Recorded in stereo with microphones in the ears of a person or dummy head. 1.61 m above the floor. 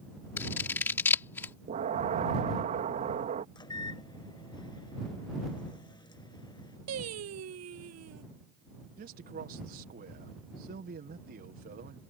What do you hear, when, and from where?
0.4 s scissors: 10° left (ahead or behind)
1.7 s an explosion: 40° right (ahead or behind)
3.5 s a microwave: 20° left (ahead or behind)
6.9 s singing: 75° right (ahead or behind)
9.0 s a man speaking: 50° right (ahead or behind)